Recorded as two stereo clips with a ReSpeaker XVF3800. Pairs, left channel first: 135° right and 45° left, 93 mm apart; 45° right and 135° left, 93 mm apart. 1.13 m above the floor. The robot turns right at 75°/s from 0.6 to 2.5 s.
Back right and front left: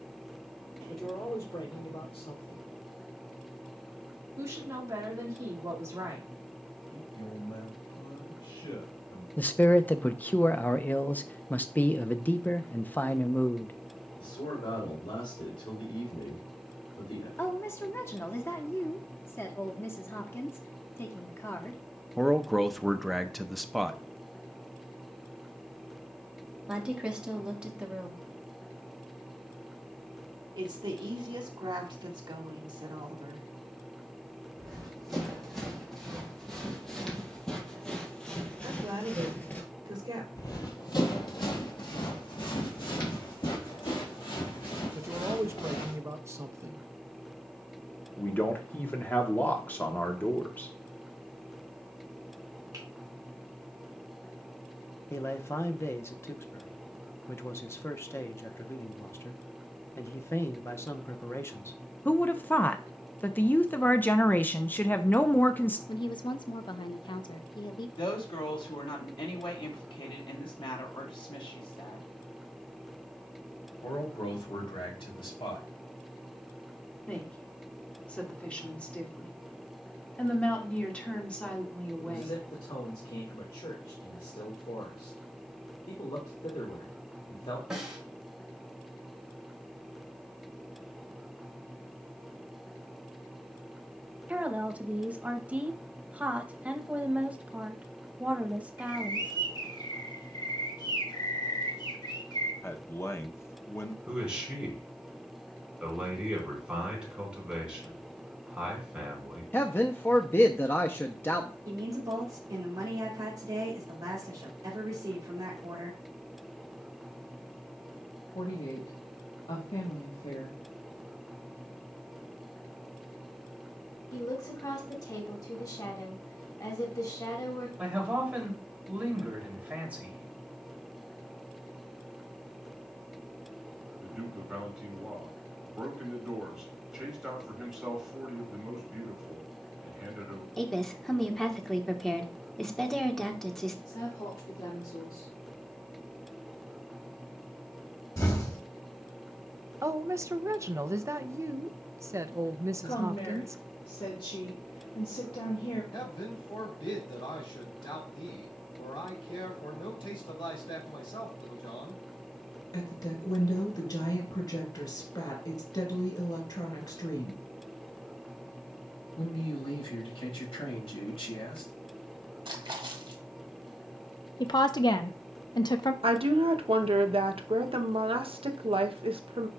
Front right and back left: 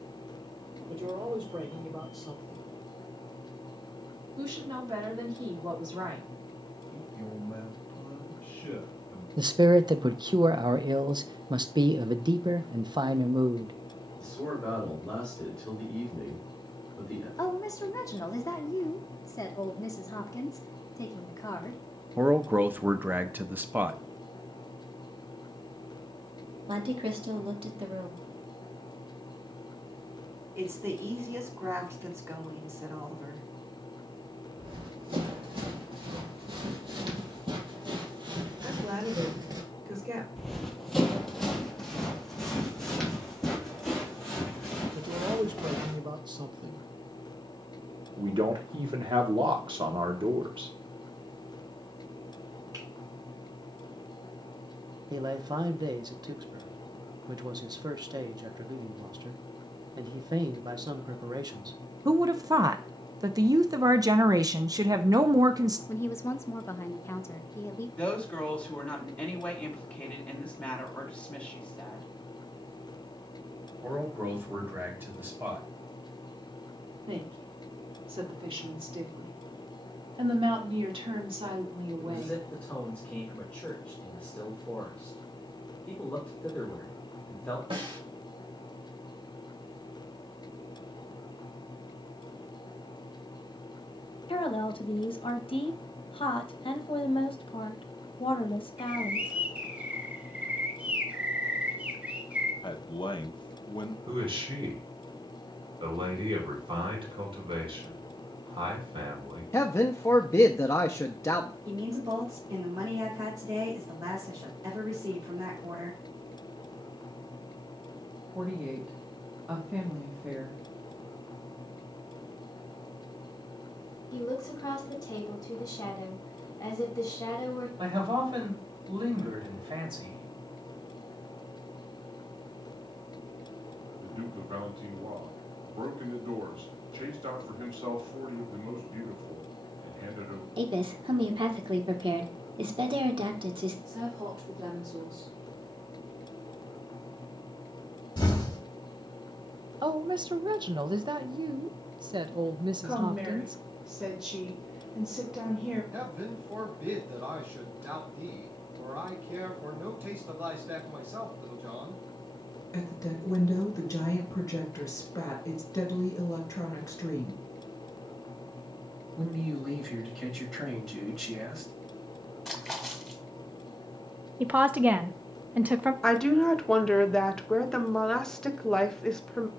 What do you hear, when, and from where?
0.9 s a man speaking: 130° left, 2.5 m; by 2.6 s 110° right, 2.5 m
4.4 s a woman speaking: 100° left, 2 m
6.9 s a man speaking: 110° right, 4 m
9.4 s a man speaking: 155° left, 0.5 m
14.2 s a man speaking: 125° right, 3.5 m
17.4 s a woman speaking: 80° right, 0.8 m
22.2 s a man speaking: 130° left, 0.5 m
26.7 s a woman speaking: 125° left, 1.6 m
30.6 s a woman speaking: 80° left, 1.7 m
34.6 s running footsteps: 135° left, 4 m; by 39.6 s 160° left, 1.6 m
38.6 s a woman speaking: 85° left, 4 m
40.4 s running footsteps: 130° right, 1.5 m; by 46.0 s 125° right, 5.5 m
45.0 s a man speaking: 105° left, 0.9 m
48.2 s a man speaking: 155° left, 1.2 m
52.7 s a finger snap: 90° left, 2.5 m
55.1 s a man speaking: 165° left, 0.8 m
62.0 s a woman speaking: 160° left, 0.5 m
65.9 s a woman speaking: 105° right, 0.7 m
68.0 s a woman speaking: 120° right, 2.5 m
73.8 s a man speaking: 155° right, 3 m
77.1 s a woman speaking: 150° left, 1.8 m
82.0 s a man speaking: 115° right, 1.7 m
87.7 s a snare drum: 125° left, 4 m
94.3 s a woman speaking: 30° right, 0.8 m
98.8 s a bird: 150° right, 1.4 m
102.6 s a man speaking: 75° right, 0.7 m
104.1 s a man speaking: 125° left, 4.5 m
109.5 s a man speaking: 80° right, 0.5 m
111.7 s a woman speaking: 90° left, 3 m
118.3 s a woman speaking: 150° right, 1.3 m
124.1 s a woman speaking: 90° right, 1.7 m
127.8 s a man speaking: 115° left, 3 m
134.0 s a man speaking: 125° left, 4 m
140.6 s a woman speaking: 140° left, 1.2 m
143.8 s a woman speaking: 170° right, 2 m
148.2 s an explosion: 85° right, 1.6 m
149.8 s a woman speaking: 105° left, 0.5 m
152.8 s a woman speaking: 140° right, 2.0 m
155.9 s a man speaking: 160° right, 3 m
162.7 s a woman speaking: 95° right, 4 m
169.2 s a man speaking: 135° right, 5 m
172.4 s a splash: 50° left, 1.6 m
174.4 s a woman speaking: 155° right, 0.6 m
176.0 s a woman speaking: 40° left, 0.8 m